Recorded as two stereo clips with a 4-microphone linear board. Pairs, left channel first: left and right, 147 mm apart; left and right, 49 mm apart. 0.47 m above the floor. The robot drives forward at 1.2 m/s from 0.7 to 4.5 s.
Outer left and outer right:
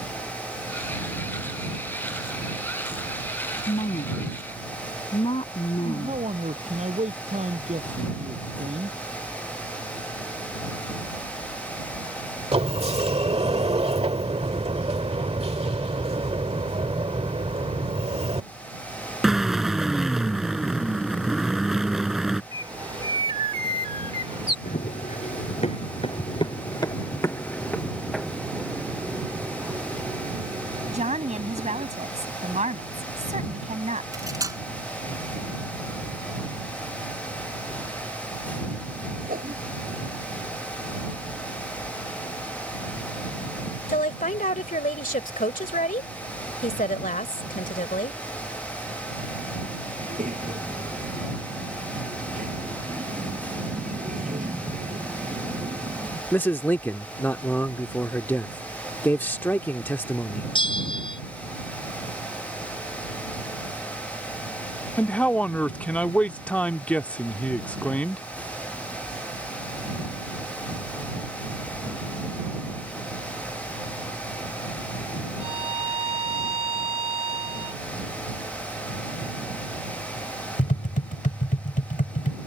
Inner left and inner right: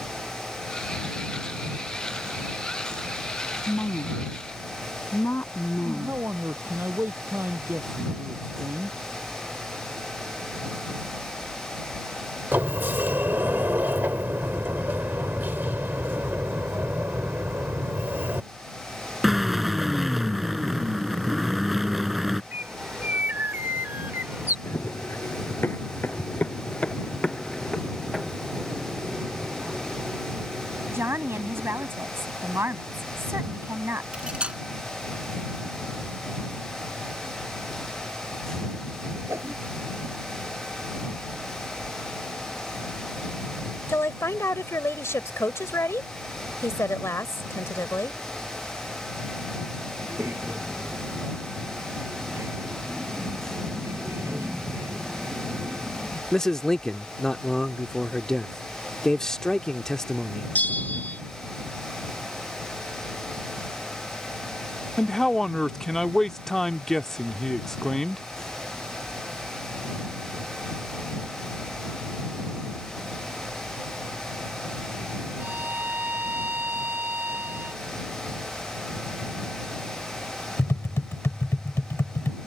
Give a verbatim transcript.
Man. Not man. How on earth can I waste time guessing to explain? Johnny and his relatives, the marmots, certainly coming up. Shall I find out if your ladyship's coach is ready? He said at last, tentatively. Missus Lincoln, not long before her death, gave striking testimony. And how on earth can I waste time guessing, he exclaimed.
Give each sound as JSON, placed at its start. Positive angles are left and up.
{"t": 3.7, "sound": "a woman speaking", "side_deg": 45}
{"t": 5.8, "sound": "a man speaking", "side_deg": -50}
{"t": 12.5, "sound": "a sliding door", "side_deg": -45}
{"t": 19.2, "sound": "a drill", "side_deg": -5}
{"t": 22.5, "sound": "a bird", "side_deg": -40}
{"t": 24.6, "sound": "running footsteps", "side_deg": 60}
{"t": 30.9, "sound": "a woman speaking", "side_deg": -55}
{"t": 34.1, "sound": "cutlery clinking", "side_deg": -25}
{"t": 39.3, "sound": "a whoosh", "side_deg": -70}
{"t": 43.9, "sound": "a woman speaking", "side_deg": 65}
{"t": 50.0, "sound": "a child speaking", "side_deg": -65}
{"t": 56.3, "sound": "a man speaking", "side_deg": 15}
{"t": 60.5, "sound": "a bell", "side_deg": 35}
{"t": 65.0, "sound": "a man speaking", "side_deg": 10}
{"t": 75.4, "sound": "a violin", "side_deg": -40}
{"t": 80.6, "sound": "tapping", "side_deg": 60}